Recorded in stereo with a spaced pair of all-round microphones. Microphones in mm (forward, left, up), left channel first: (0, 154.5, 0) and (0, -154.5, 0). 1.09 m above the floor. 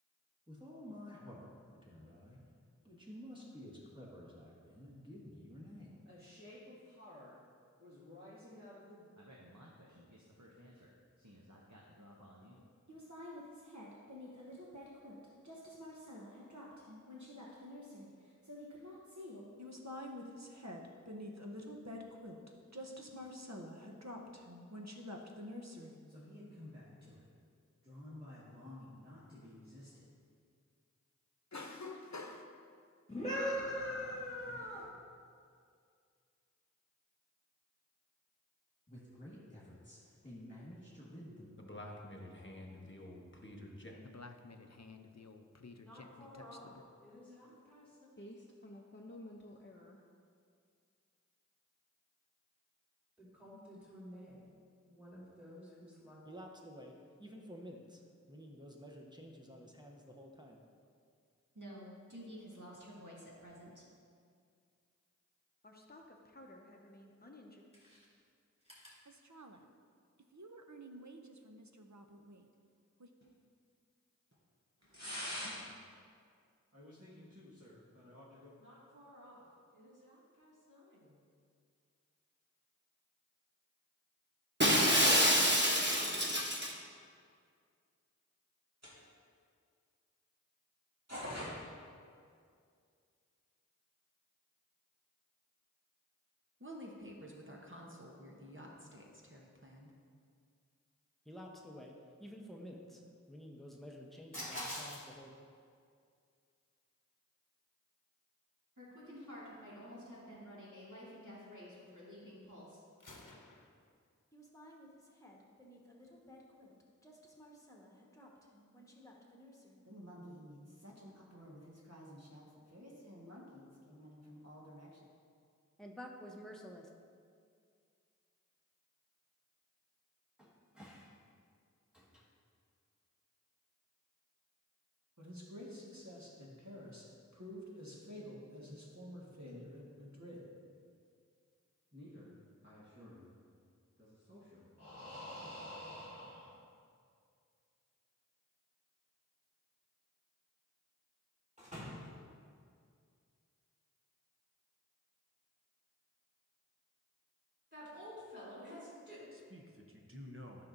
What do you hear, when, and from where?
0.5 s a man speaking: 15° right (ahead or behind), 1.7 m
6.0 s a woman speaking: 35° right (ahead or behind), 1.9 m
9.2 s a man speaking: 65° right (ahead or behind), 0.8 m
12.9 s a woman speaking: 65° right (ahead or behind), 0.9 m
19.6 s a woman speaking: 60° right (ahead or behind), 0.8 m
26.1 s a man speaking: 30° right (ahead or behind), 1.7 m
31.5 s a cough: 60° left (ahead or behind), 0.7 m
33.1 s a scream: 20° left (ahead or behind), 2 m
38.9 s a man speaking: 25° left (ahead or behind), 1.7 m
41.6 s a man speaking: 40° left (ahead or behind), 1.1 m
44.0 s a man speaking: 60° left (ahead or behind), 0.5 m
45.8 s a woman speaking: 5° left (ahead or behind), 3 m
48.2 s a woman speaking: 35° left (ahead or behind), 0.5 m
53.2 s a woman speaking: 5° right (ahead or behind), 3 m
56.2 s a man speaking: 15° right (ahead or behind), 0.7 m
61.5 s a woman speaking: 75° right (ahead or behind), 1.8 m
65.6 s a woman speaking: 30° left (ahead or behind), 0.7 m
67.7 s chewing: 20° right (ahead or behind), 2 m
69.0 s a woman speaking: 65° right (ahead or behind), 0.6 m
73.2 s a splash: 60° right (ahead or behind), 2.5 m
76.7 s a man speaking: 50° right (ahead or behind), 1.7 m
78.6 s a woman speaking: 80° right, 2 m
84.6 s breaking glass: 35° right (ahead or behind), 1.0 m
88.8 s tearing paper: 55° right (ahead or behind), 2.0 m
91.1 s tearing paper: 55° right (ahead or behind), 2.5 m
96.6 s a woman speaking: 40° right (ahead or behind), 0.9 m
101.2 s a man speaking: centre (ahead or behind), 0.7 m
104.3 s a splash: 75° right (ahead or behind), 3 m
108.8 s a woman speaking: 75° right (ahead or behind), 2.5 m
113.0 s a gunshot: 80° left, 0.7 m
114.3 s a woman speaking: 10° left (ahead or behind), 1.3 m
119.8 s a woman speaking: 55° right (ahead or behind), 1.5 m
125.8 s a woman speaking: centre (ahead or behind), 0.7 m
130.4 s a cupboard door: 5° right (ahead or behind), 1.4 m
135.2 s a man speaking: 60° right (ahead or behind), 1.6 m
141.9 s a man speaking: 35° right (ahead or behind), 1.5 m
144.8 s breathing: 55° right (ahead or behind), 1.5 m
151.6 s a door slam: 20° right (ahead or behind), 1.6 m
157.7 s a woman speaking: 35° right (ahead or behind), 3 m
159.3 s a man speaking: 45° right (ahead or behind), 0.8 m